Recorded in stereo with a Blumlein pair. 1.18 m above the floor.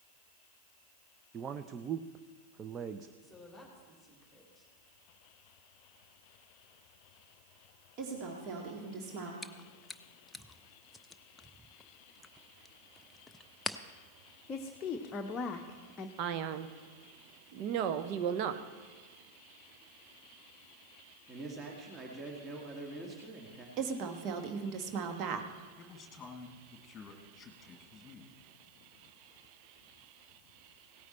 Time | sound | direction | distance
1.3 | a man speaking | 20° right | 0.6 m
3.2 | a woman speaking | 5° right | 3.5 m
8.0 | a woman speaking | 40° right | 2 m
9.4 | chewing | 10° left | 0.6 m
14.5 | a woman speaking | 25° left | 0.9 m
16.2 | a man speaking | 40° right | 0.9 m
21.3 | a man speaking | 20° right | 2 m
23.8 | a woman speaking | 40° right | 1.4 m
25.8 | a man speaking | 20° left | 1.9 m